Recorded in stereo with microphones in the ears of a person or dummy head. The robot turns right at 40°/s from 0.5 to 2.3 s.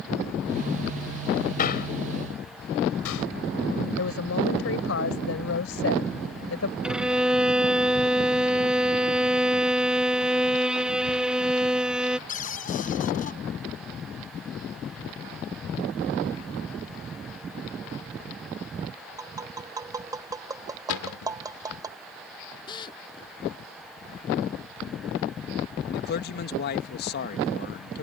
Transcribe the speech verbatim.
There was a momentary pause, then Rose said, "If a The clergyman's wife was sorry for her.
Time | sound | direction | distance
1.6 | a man speaking | 50° left (ahead or behind) | ?
4.0 | a woman speaking | 70° left (ahead or behind) | ?
6.8 | a violin | 5° right (ahead or behind) | ?
12.3 | a cupboard door | 45° left (ahead or behind) | ?
19.2 | tapping | 20° right (ahead or behind) | ?
20.9 | a cupboard door | 90° left | ?
22.7 | a drill | 25° left (ahead or behind) | ?
25.9 | a man speaking | 55° left (ahead or behind) | ?